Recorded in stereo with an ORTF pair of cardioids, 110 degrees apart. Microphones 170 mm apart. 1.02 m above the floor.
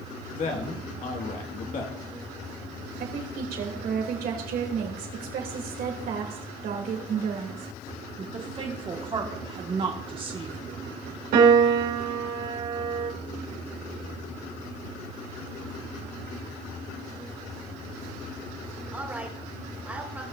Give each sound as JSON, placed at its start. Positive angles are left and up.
{"t": 0.3, "sound": "a man speaking", "azimuth_deg": 50, "distance_m": 2.0}
{"t": 3.0, "sound": "a woman speaking", "azimuth_deg": -65, "distance_m": 3.5}
{"t": 8.2, "sound": "a woman speaking", "azimuth_deg": -30, "distance_m": 1.9}
{"t": 11.3, "sound": "a piano", "azimuth_deg": -70, "distance_m": 3.0}
{"t": 18.9, "sound": "a woman speaking", "azimuth_deg": -10, "distance_m": 3.0}